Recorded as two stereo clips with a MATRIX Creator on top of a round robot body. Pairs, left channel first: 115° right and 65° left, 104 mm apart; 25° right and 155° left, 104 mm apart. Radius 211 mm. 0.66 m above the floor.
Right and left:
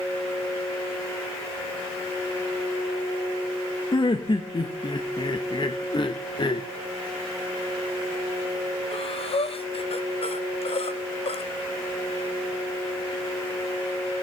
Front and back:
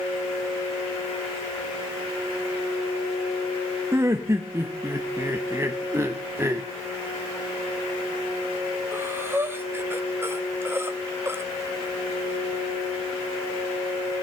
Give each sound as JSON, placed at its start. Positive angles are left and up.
{"t": 3.9, "sound": "laughter", "azimuth_deg": -140, "distance_m": 1.3}
{"t": 8.9, "sound": "breathing", "azimuth_deg": -135, "distance_m": 1.5}